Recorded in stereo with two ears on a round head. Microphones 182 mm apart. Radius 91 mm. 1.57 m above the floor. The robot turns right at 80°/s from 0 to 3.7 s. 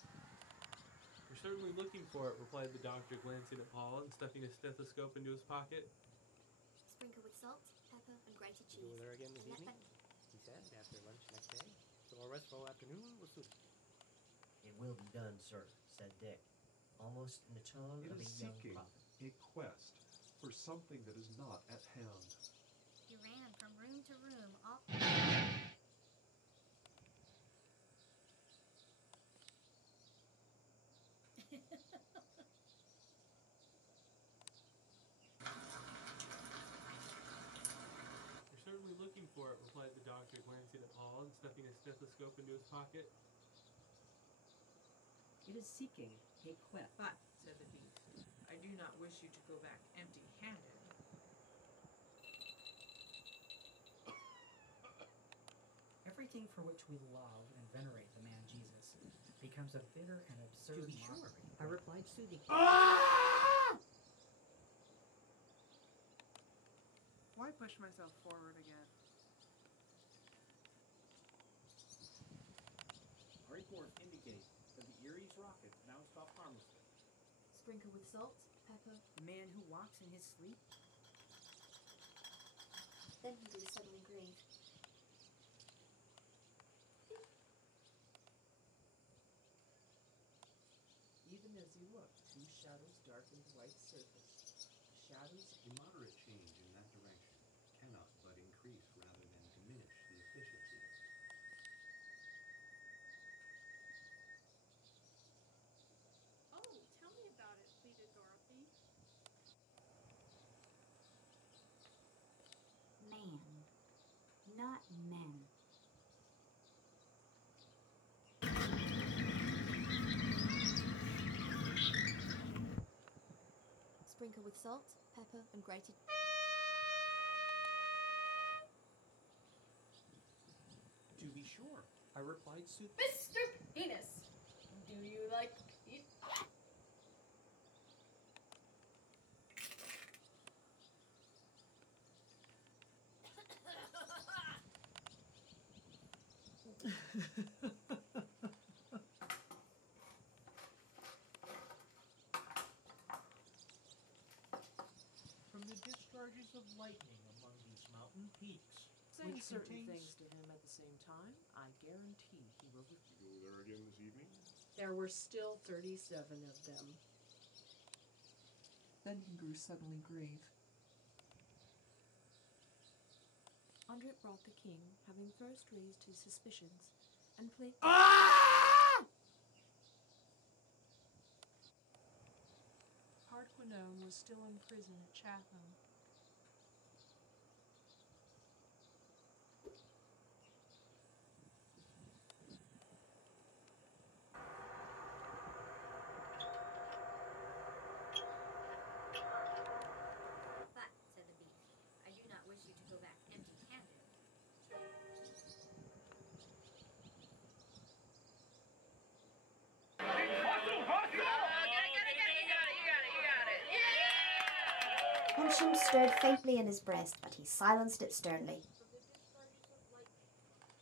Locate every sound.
1.3 s a man speaking: 95° right, 0.9 m; by 5.9 s 100° left, 0.9 m
6.9 s a woman speaking: 70° right (ahead or behind), 0.8 m
8.7 s a man speaking: 10° left (ahead or behind), 0.5 m
14.6 s a man speaking: centre (ahead or behind), 2.5 m
18.0 s a man speaking: 5° right (ahead or behind), 1.3 m
23.1 s a woman speaking: 70° right (ahead or behind), 0.6 m
24.9 s a door slam: 20° right (ahead or behind), 1.1 m
31.4 s a giggle: 30° right (ahead or behind), 0.8 m
35.4 s frying: 60° right (ahead or behind), 1.6 m
38.5 s a man speaking: 70° right (ahead or behind), 1.8 m
45.5 s a man speaking: 50° left (ahead or behind), 2.0 m
47.0 s a woman speaking: 50° left (ahead or behind), 1.2 m
52.2 s a rattle: 30° left (ahead or behind), 0.6 m
54.0 s a cough: 25° right (ahead or behind), 1.1 m
56.0 s a man speaking: 55° right (ahead or behind), 2.0 m
60.7 s a man speaking: 65° right (ahead or behind), 0.6 m
62.5 s a scream: 85° left, 0.9 m
67.4 s a woman speaking: 75° left (ahead or behind), 0.7 m
73.4 s a man speaking: 10° left (ahead or behind), 2 m
77.5 s a woman speaking: 75° left (ahead or behind), 1.1 m
79.2 s a man speaking: 50° left (ahead or behind), 0.7 m
80.7 s a rattle: 10° right (ahead or behind), 3 m
83.2 s a woman speaking: 15° right (ahead or behind), 3 m
87.1 s a cowbell: 10° right (ahead or behind), 3 m
91.2 s a woman speaking: 15° right (ahead or behind), 1.7 m
95.6 s a man speaking: 45° left (ahead or behind), 2 m
99.9 s a flute: 5° left (ahead or behind), 0.8 m
106.5 s a woman speaking: 50° right (ahead or behind), 1.0 m
113.0 s a woman speaking: 60° right (ahead or behind), 1.1 m
118.4 s a bird: 60° left (ahead or behind), 0.6 m
124.1 s a woman speaking: 20° right (ahead or behind), 0.6 m
126.1 s a trumpet: 15° right (ahead or behind), 3 m
131.2 s a man speaking: 25° right (ahead or behind), 1.0 m
133.0 s a shout: 40° left (ahead or behind), 1.0 m
136.2 s a zipper: 20° left (ahead or behind), 0.7 m
139.5 s crushing: 5° right (ahead or behind), 1.1 m
143.2 s a cough: 10° left (ahead or behind), 2.5 m
146.7 s a giggle: 15° left (ahead or behind), 0.8 m
149.2 s scissors: 45° left (ahead or behind), 1.2 m
155.5 s a man speaking: 15° right (ahead or behind), 1.9 m
159.1 s a woman speaking: 75° left (ahead or behind), 0.8 m
163.1 s a man speaking: 45° left (ahead or behind), 1.2 m
164.8 s a woman speaking: 45° right (ahead or behind), 1.2 m
169.1 s a woman speaking: 15° left (ahead or behind), 0.7 m
173.9 s a woman speaking: 65° left (ahead or behind), 0.9 m
177.8 s a scream: 80° left, 0.7 m
183.3 s a woman speaking: 70° right (ahead or behind), 0.7 m
189.6 s a whoosh: centre (ahead or behind), 2.5 m
194.3 s a doorbell: 10° right (ahead or behind), 2.5 m
200.8 s a woman speaking: 50° right (ahead or behind), 1.7 m
204.7 s a piano: 45° right (ahead or behind), 1.2 m
210.0 s a shout: 5° right (ahead or behind), 1.0 m
215.4 s a woman speaking: 15° right (ahead or behind), 1.3 m
218.8 s a man speaking: 10° right (ahead or behind), 2.5 m